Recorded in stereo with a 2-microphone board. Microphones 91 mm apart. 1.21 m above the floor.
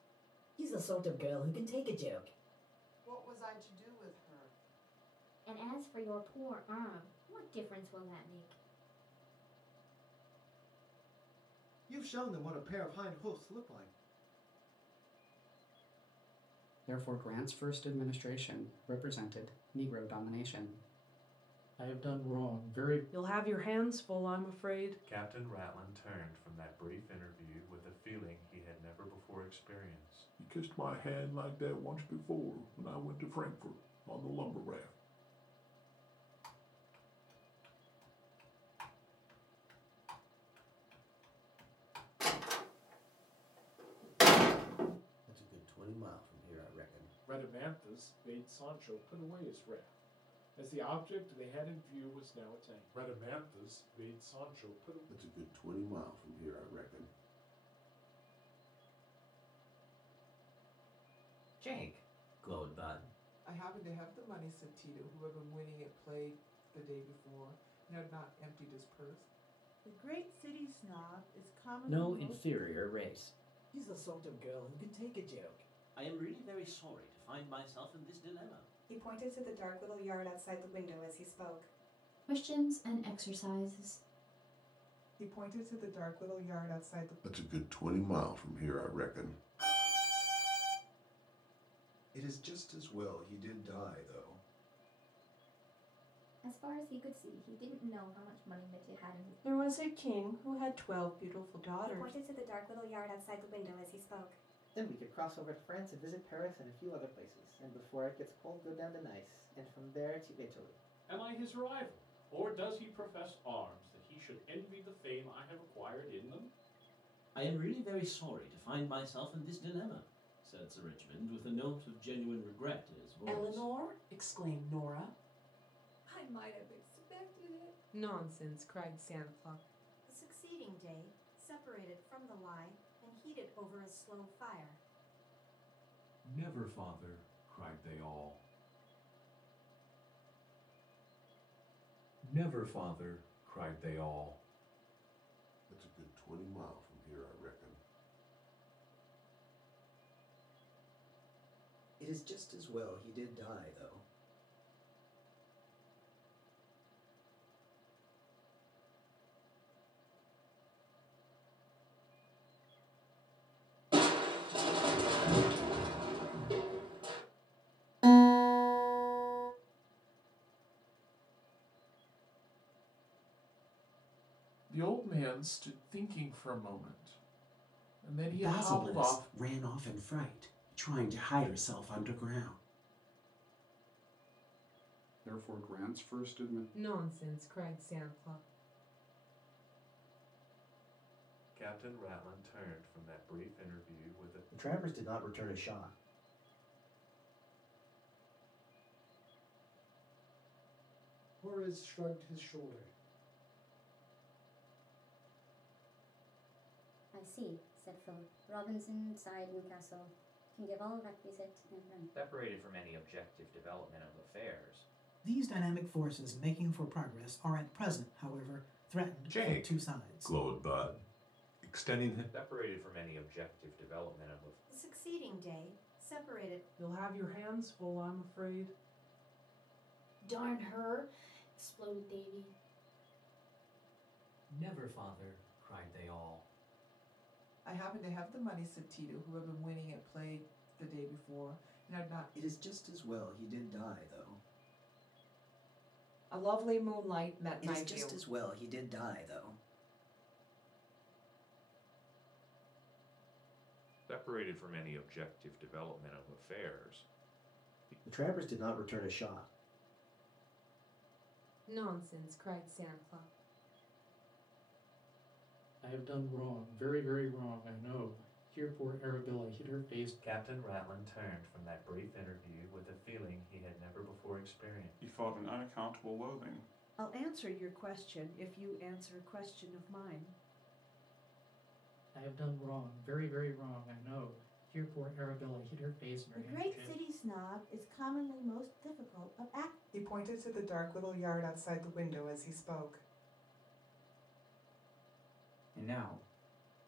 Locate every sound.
0.6 s a man speaking: 40° left (ahead or behind), 1.6 m
3.0 s a woman speaking: 50° left (ahead or behind), 2.0 m
5.5 s a woman speaking: 70° left (ahead or behind), 1.0 m
11.9 s a man speaking: 10° left (ahead or behind), 2.0 m
16.9 s a man speaking: 75° left (ahead or behind), 0.6 m
21.8 s a man speaking: 55° left (ahead or behind), 0.7 m
23.1 s a woman speaking: 10° left (ahead or behind), 0.5 m
25.1 s a man speaking: 15° left (ahead or behind), 1.1 m
30.4 s a man speaking: 30° left (ahead or behind), 0.6 m
36.4 s typing on a keyboard: 10° left (ahead or behind), 1.7 m
42.2 s a door slam: centre (ahead or behind), 0.8 m
45.3 s a man speaking: 60° right (ahead or behind), 0.9 m
47.3 s a man speaking: 50° left (ahead or behind), 1.3 m
52.9 s a man speaking: 65° right (ahead or behind), 0.9 m
55.1 s a man speaking: 60° right (ahead or behind), 0.6 m
61.6 s a man speaking: 15° left (ahead or behind), 0.7 m
63.5 s a woman speaking: 25° left (ahead or behind), 1.6 m
69.8 s a woman speaking: 20° left (ahead or behind), 0.6 m
71.9 s a man speaking: 75° left (ahead or behind), 0.5 m
73.7 s a man speaking: 65° left (ahead or behind), 1.5 m
76.0 s a man speaking: 15° left (ahead or behind), 0.8 m
78.9 s a woman speaking: 60° left (ahead or behind), 2.0 m
82.3 s a woman speaking: 10° left (ahead or behind), 2 m
85.2 s a woman speaking: 30° left (ahead or behind), 1.1 m
87.2 s a man speaking: 10° left (ahead or behind), 0.6 m
89.6 s a violin: 25° left (ahead or behind), 0.6 m
92.1 s a man speaking: 65° left (ahead or behind), 1.3 m
96.4 s a woman speaking: 65° right (ahead or behind), 0.5 m
99.4 s a woman speaking: 60° left (ahead or behind), 1.3 m
101.9 s a woman speaking: 35° left (ahead or behind), 1.4 m
104.8 s a man speaking: 60° left (ahead or behind), 1.7 m
111.1 s a man speaking: 50° left (ahead or behind), 1.7 m
117.3 s a man speaking: 40° left (ahead or behind), 1.1 m
123.3 s a woman speaking: 25° left (ahead or behind), 1.4 m
126.1 s a woman speaking: 50° left (ahead or behind), 1.3 m
127.9 s a woman speaking: 10° left (ahead or behind), 0.5 m
130.1 s a woman speaking: 25° left (ahead or behind), 1.3 m
136.2 s a man speaking: 60° left (ahead or behind), 2 m
142.2 s a man speaking: 35° left (ahead or behind), 1.6 m
145.7 s a man speaking: 15° left (ahead or behind), 1.9 m
152.0 s a man speaking: 45° right (ahead or behind), 0.8 m
163.9 s crushing: 60° right (ahead or behind), 0.6 m
168.0 s a guitar: 55° right (ahead or behind), 0.5 m
174.7 s a woman speaking: 45° left (ahead or behind), 0.9 m
178.3 s a woman speaking: 10° left (ahead or behind), 2.0 m
185.2 s a man speaking: 15° right (ahead or behind), 0.5 m
186.7 s a woman speaking: 15° left (ahead or behind), 0.7 m
191.6 s a man speaking: 10° left (ahead or behind), 1.1 m
194.5 s a man speaking: 55° left (ahead or behind), 1.4 m
201.4 s a man speaking: 10° left (ahead or behind), 1.2 m
207.1 s a woman speaking: 25° left (ahead or behind), 0.9 m
212.2 s a man speaking: 5° right (ahead or behind), 1.2 m
215.2 s a man speaking: 10° left (ahead or behind), 0.8 m
219.3 s a man speaking: 35° left (ahead or behind), 0.6 m
222.3 s a man speaking: 25° left (ahead or behind), 1.5 m
224.7 s a woman speaking: 20° left (ahead or behind), 1.1 m
226.8 s a woman speaking: 25° right (ahead or behind), 0.7 m
230.2 s a woman speaking: 65° left (ahead or behind), 1.2 m
234.5 s a man speaking: 45° left (ahead or behind), 1.7 m
237.7 s a woman speaking: 30° left (ahead or behind), 1.0 m
242.3 s a man speaking: 25° right (ahead or behind), 0.9 m
246.3 s a woman speaking: centre (ahead or behind), 1.0 m
247.6 s a man speaking: centre (ahead or behind), 0.7 m
254.1 s a man speaking: 5° left (ahead or behind), 0.5 m
258.1 s a man speaking: 65° left (ahead or behind), 1.5 m
261.7 s a woman speaking: 40° right (ahead or behind), 0.6 m
265.8 s a man speaking: 55° left (ahead or behind), 0.8 m
270.2 s a man speaking: 55° left (ahead or behind), 1.9 m
275.0 s a man speaking: 15° right (ahead or behind), 0.7 m
277.0 s a woman speaking: 5° left (ahead or behind), 0.7 m
282.1 s a man speaking: 25° left (ahead or behind), 1.3 m
286.4 s a woman speaking: 35° left (ahead or behind), 0.9 m
289.9 s a woman speaking: 50° left (ahead or behind), 1.7 m
295.8 s a man speaking: 25° left (ahead or behind), 1.3 m